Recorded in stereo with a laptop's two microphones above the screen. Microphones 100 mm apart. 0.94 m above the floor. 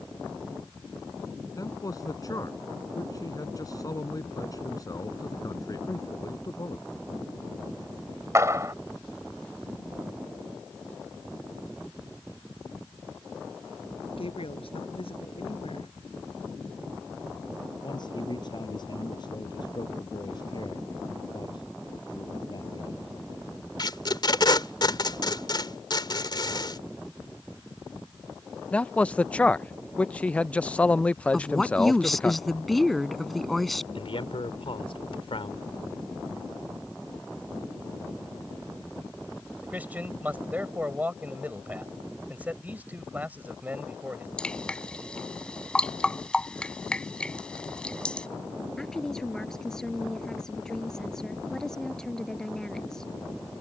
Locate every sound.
1.6 s a man speaking: 35° left (ahead or behind)
8.3 s a clap: 30° right (ahead or behind)
14.2 s a woman speaking: 65° left (ahead or behind)
17.8 s a man speaking: 45° left (ahead or behind)
23.8 s tape being pulled: 45° left (ahead or behind)
28.7 s a man speaking: 15° left (ahead or behind)
31.3 s a woman speaking: centre (ahead or behind)
34.0 s a man speaking: 65° left (ahead or behind)
39.6 s a man speaking: 15° right (ahead or behind)
44.4 s dripping: 10° left (ahead or behind)
48.8 s a woman speaking: 5° left (ahead or behind)